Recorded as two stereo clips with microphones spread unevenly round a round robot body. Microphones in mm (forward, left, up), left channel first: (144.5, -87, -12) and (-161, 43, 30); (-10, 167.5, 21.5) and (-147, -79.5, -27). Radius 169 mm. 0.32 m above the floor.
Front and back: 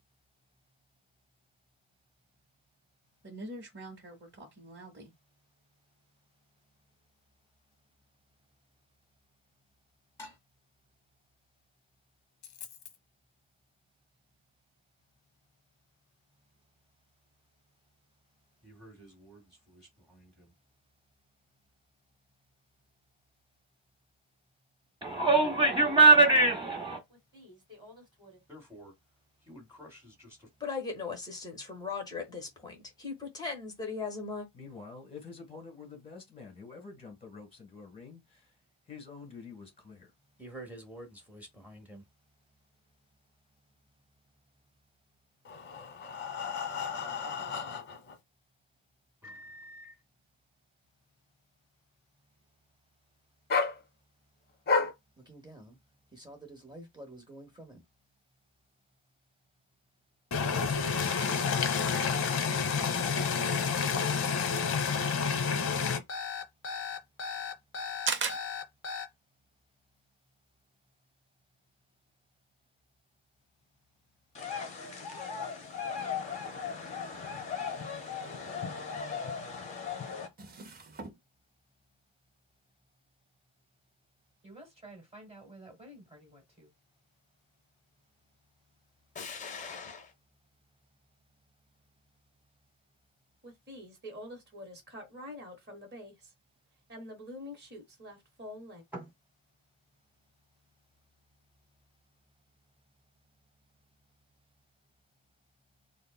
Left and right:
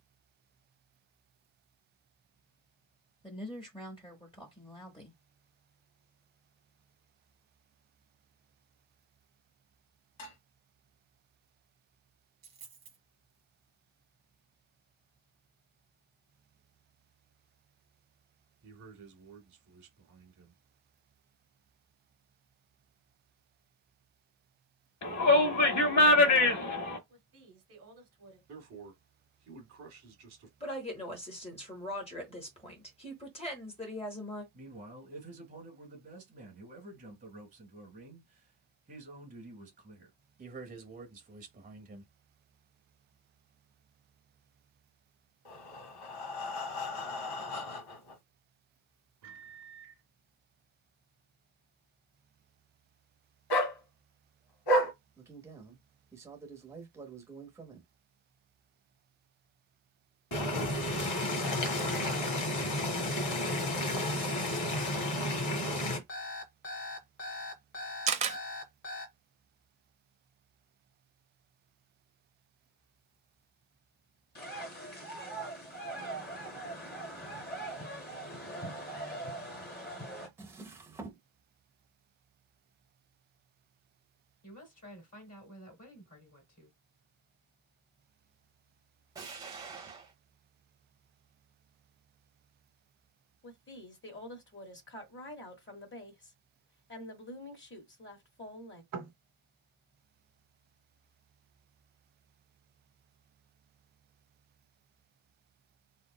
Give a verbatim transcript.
The knitters round her were talking loudly. He heard his warden's voice behind him. Oh, the humanities! With these, the oldest would... Therefore, he would crush his just of... But I get no assistance from Roger at this point. He pretends that he has a mind. Meanwhile, if his opponent were the best man who ever jumped the ropes into a ring, his own duty was clear. He heard his warden's voice behind him. Looking down, he saw that his lifeblood was going from him. You must try to find out where that wedding party went to. With these, the oldest wood is cut right out from the base, and the blooming shoots left full length.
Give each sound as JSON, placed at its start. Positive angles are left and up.
{"t": 3.2, "sound": "a woman speaking", "azimuth_deg": 135, "distance_m": 0.9}
{"t": 10.2, "sound": "dishes clattering", "azimuth_deg": 55, "distance_m": 1.5}
{"t": 12.4, "sound": "a dropped coin", "azimuth_deg": -60, "distance_m": 0.9}
{"t": 18.6, "sound": "a man speaking", "azimuth_deg": -110, "distance_m": 2.0}
{"t": 25.0, "sound": "a shout", "azimuth_deg": 75, "distance_m": 1.7}
{"t": 27.1, "sound": "a woman speaking", "azimuth_deg": -125, "distance_m": 2.5}
{"t": 28.5, "sound": "a man speaking", "azimuth_deg": -115, "distance_m": 2.0}
{"t": 30.6, "sound": "a woman speaking", "azimuth_deg": 0, "distance_m": 1.0}
{"t": 34.5, "sound": "a man speaking", "azimuth_deg": -80, "distance_m": 1.9}
{"t": 40.4, "sound": "a man speaking", "azimuth_deg": -110, "distance_m": 1.0}
{"t": 45.5, "sound": "breathing", "azimuth_deg": 35, "distance_m": 0.7}
{"t": 49.2, "sound": "a microwave", "azimuth_deg": -120, "distance_m": 2.0}
{"t": 53.5, "sound": "a dog barking", "azimuth_deg": 35, "distance_m": 1.0}
{"t": 55.2, "sound": "a man speaking", "azimuth_deg": -130, "distance_m": 0.8}
{"t": 60.3, "sound": "boiling", "azimuth_deg": 20, "distance_m": 0.7}
{"t": 66.1, "sound": "an alarm clock", "azimuth_deg": 10, "distance_m": 0.6}
{"t": 68.1, "sound": "a camera shutter", "azimuth_deg": -155, "distance_m": 0.7}
{"t": 74.3, "sound": "a bird", "azimuth_deg": 15, "distance_m": 1.0}
{"t": 80.4, "sound": "a drawer", "azimuth_deg": -160, "distance_m": 0.5}
{"t": 84.4, "sound": "a woman speaking", "azimuth_deg": 80, "distance_m": 2.0}
{"t": 89.2, "sound": "an explosion", "azimuth_deg": -65, "distance_m": 0.8}
{"t": 93.4, "sound": "a woman speaking", "azimuth_deg": 100, "distance_m": 1.2}
{"t": 98.9, "sound": "knocking", "azimuth_deg": -115, "distance_m": 2.0}